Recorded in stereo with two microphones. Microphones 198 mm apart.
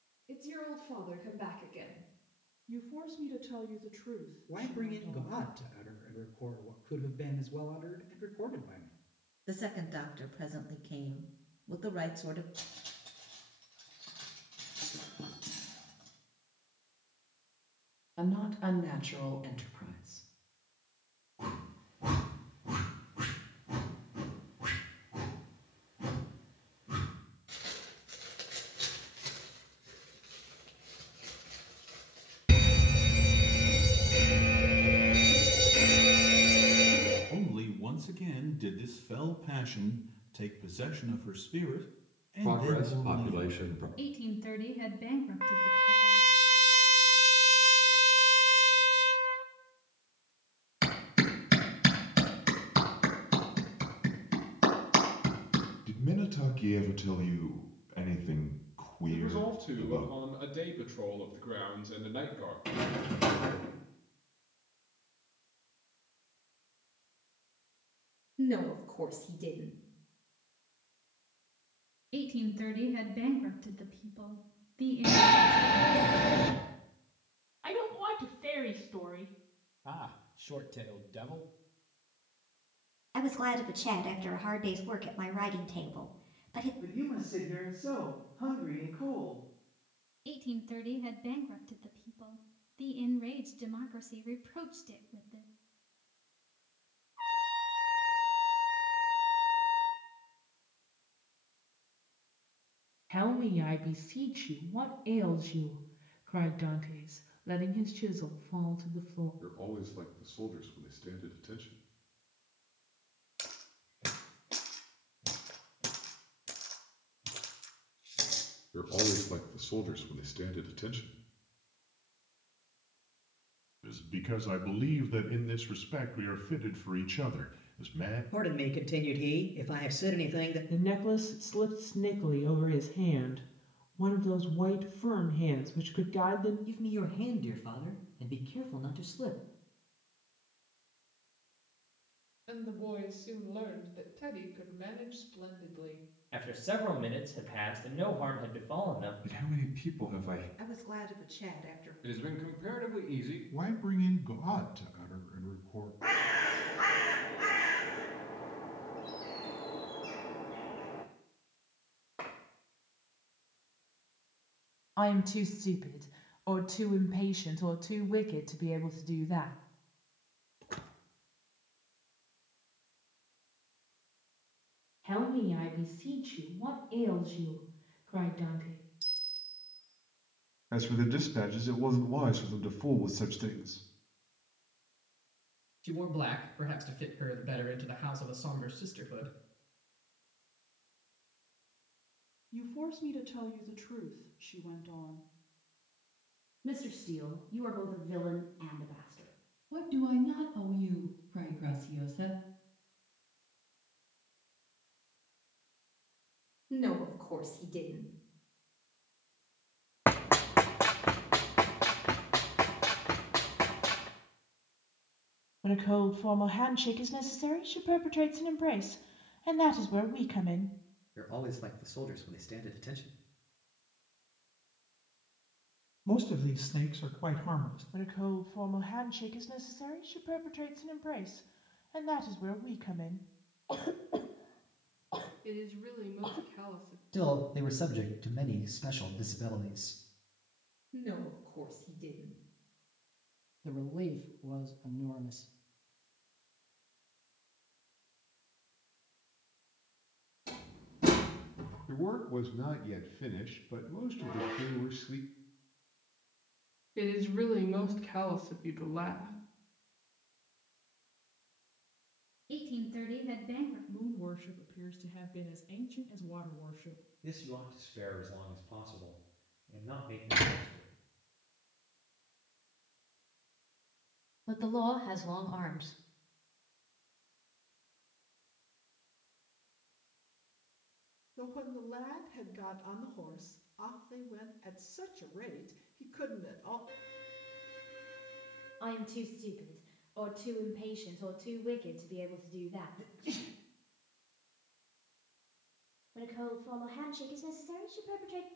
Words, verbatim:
It's your old father come back again. You force me to tell you the truth, Why she bring went in on. God to utter and record what could have been as well uttered and recorded by me? The second doctor presently came, with the right sort of A not unnatural enterprise. Only once again did this fell passion take possession of her spirit, and Progress, then will leave her. population. Pro- eighteen thirty had bankrupted the people. Did Minotaki ever tell you anything queer We resolved to about... upon a day patrol of the grounds and a night guard. No, of course he didn't. eighteen thirty had bankrupted the people. The I don't want a fairy story. Ah, short-tailed devil. I was glad of a chat after a hard day's work at my writing table. But it- But you must sit here and sew, hungry and cold. eighteen thirty had bankrupted the people. The enraged democracy reproached it with this. Tell me, I beseech you, what ails you? Cried Dantes, letting his chisel fall to the floor. You're always like the soldiers when they stand at attention. You're always like the soldiers when they stand at attention. Because I believe that in this respect we are fitted for each other, as man... Pardon me, continued he, if I have said anything that... The necklace slipped snakily over his hand, one of those white, firm hands which could guide them. Give me your hand, dear father, and be careful not to slip. And the boys soon learned that Teddy could manage splendidly. After several minutes had passed and no harm had befallen them... But how many people have I... I was glad of a chat after... It has been comparatively easy. Why bring in God to utter and record... I am too stupid, or too impatient, or too wicked to be able to do that. Tell me, I beseech you, what ails you? Cried Dante. As for the dispatches, it wasn't wise for them to fool with such things. She wore black, perhaps to fit her the better into the house of a somber sisterhood. You force me to tell you the truth, she went on. Mister Steele, you are both a villain and a bastard. What do I not owe you? Cried Graciosa. No, of course he didn't. When a cold, formal handshake is necessary, she perpetrates an embrace, and that is where we come in. You're always like the soldiers when they stand at attention. Most of these snakes are quite harmless. When a cold, formal handshake is necessary, she perpetrates an embrace, and that is where we come in. It is really most callous. Still, they were subject to many special disabilities. No, of course he didn't. The relief was enormous. The work was not yet finished, but most of the crew were sleeping. It is really most callous of you to laugh. eighteen thirty had bankrupt. Moon worship appears to have been as ancient as water worship. This you ought to spare as long as possible, and not make them desperate. But the law has long arms. So when the lad had got on the horse, off they went at such a rate he couldn't at all... I am too stupid, or too impatient, or too wicked to be able to do that. When a cold, formal handshake is necessary, she perpetrates...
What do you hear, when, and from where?
0.3 s a woman speaking: 45° right (ahead or behind), 5.5 m
2.7 s a woman speaking: 45° right (ahead or behind), 4 m
4.5 s a man speaking: 55° left (ahead or behind), 2.5 m
9.5 s a woman speaking: 65° right (ahead or behind), 2.5 m
12.5 s cutlery clinking: 25° right (ahead or behind), 3.5 m
18.2 s a woman speaking: 5° right (ahead or behind), 4.5 m
21.4 s a whoosh: 35° right (ahead or behind), 5.5 m
27.5 s footsteps: 65° right (ahead or behind), 3.5 m; by 32.4 s 45° right (ahead or behind), 6 m
32.5 s a fire alarm: 50° right (ahead or behind), 3.5 m
37.3 s a man speaking: 35° right (ahead or behind), 1.7 m
42.4 s a man speaking: 45° right (ahead or behind), 2.5 m
44.0 s a woman speaking: 45° left (ahead or behind), 1.6 m
45.4 s a trumpet: 35° right (ahead or behind), 0.5 m
50.8 s a clap: 50° right (ahead or behind), 3 m
55.9 s a man speaking: 40° left (ahead or behind), 3 m
59.1 s a man speaking: 45° right (ahead or behind), 3.5 m
62.6 s a rattle: 5° right (ahead or behind), 5 m
68.4 s a woman speaking: 45° right (ahead or behind), 3.5 m
72.1 s a woman speaking: 70° right (ahead or behind), 3.5 m
75.0 s a shout: 55° left (ahead or behind), 2 m
77.6 s a woman speaking: 5° right (ahead or behind), 1.5 m
79.8 s a man speaking: 15° right (ahead or behind), 1.4 m
83.1 s a woman speaking: 25° right (ahead or behind), 2.5 m
86.8 s a man speaking: 5° right (ahead or behind), 8 m
90.2 s a woman speaking: 30° right (ahead or behind), 1.5 m
97.2 s a trumpet: 25° right (ahead or behind), 3 m
103.1 s a woman speaking: 55° right (ahead or behind), 1.6 m
109.4 s a man speaking: 25° right (ahead or behind), 5.5 m
113.4 s a dropped coin: 35° right (ahead or behind), 1.8 m
118.7 s a man speaking: 35° left (ahead or behind), 3 m
123.8 s a man speaking: 30° right (ahead or behind), 1.6 m
128.3 s a man speaking: 55° left (ahead or behind), 1.8 m
130.7 s a woman speaking: 35° left (ahead or behind), 1.6 m
136.7 s a man speaking: 30° left (ahead or behind), 2.5 m
142.5 s a woman speaking: 65° right (ahead or behind), 6 m
146.3 s a man speaking: 30° right (ahead or behind), 4.5 m
149.2 s a man speaking: 50° right (ahead or behind), 2.5 m
150.6 s a woman speaking: 65° right (ahead or behind), 4 m
152.0 s a man speaking: 55° right (ahead or behind), 2.5 m
153.5 s a man speaking: 35° left (ahead or behind), 2.0 m
156.0 s a bird: 20° left (ahead or behind), 2 m
162.2 s a clap: 10° right (ahead or behind), 8 m
165.0 s a woman speaking: 20° left (ahead or behind), 1.0 m
170.6 s a splash: 50° right (ahead or behind), 0.9 m
175.0 s a woman speaking: 35° right (ahead or behind), 7.5 m
179.0 s a bell: 75° left (ahead or behind), 1.9 m
180.7 s a man speaking: 15° right (ahead or behind), 1.4 m
185.8 s a man speaking: 40° right (ahead or behind), 2.5 m
192.5 s a woman speaking: 40° left (ahead or behind), 2.5 m
196.6 s a woman speaking: 25° right (ahead or behind), 3.5 m
199.7 s a woman speaking: 75° right (ahead or behind), 5.5 m
206.7 s a woman speaking: 5° right (ahead or behind), 8 m
210.1 s running footsteps: 10° left (ahead or behind), 0.6 m; by 214.1 s 15° left (ahead or behind), 3 m
215.6 s a woman speaking: 30° left (ahead or behind), 1.1 m
221.2 s a man speaking: 15° left (ahead or behind), 3 m
226.1 s a man speaking: 30° left (ahead or behind), 1.2 m
227.9 s a woman speaking: 20° left (ahead or behind), 1.0 m
233.7 s a cough: 25° left (ahead or behind), 1.0 m
235.4 s a woman speaking: 50° right (ahead or behind), 2.5 m
237.1 s a man speaking: 25° left (ahead or behind), 1.5 m
240.9 s a woman speaking: 65° right (ahead or behind), 4.5 m
243.6 s a man speaking: 30° right (ahead or behind), 1.7 m
250.5 s a door slam: 50° right (ahead or behind), 6.5 m
251.9 s a man speaking: 30° left (ahead or behind), 1.3 m
254.2 s dishes clattering: centre (ahead or behind), 3.5 m
257.0 s a woman speaking: centre (ahead or behind), 3 m
262.5 s a woman speaking: 65° right (ahead or behind), 4 m
263.9 s a woman speaking: 30° left (ahead or behind), 1.9 m
267.2 s a man speaking: 35° right (ahead or behind), 3.5 m
270.3 s a door slam: 75° right (ahead or behind), 3.5 m
274.5 s a woman speaking: 20° left (ahead or behind), 1.3 m
281.4 s a woman speaking: 50° left (ahead or behind), 2.5 m
286.9 s a violin: 70° right (ahead or behind), 6 m
288.8 s a woman speaking: 30° right (ahead or behind), 6 m
293.0 s a sneeze: 60° right (ahead or behind), 4.5 m
296.1 s a woman speaking: 15° right (ahead or behind), 6 m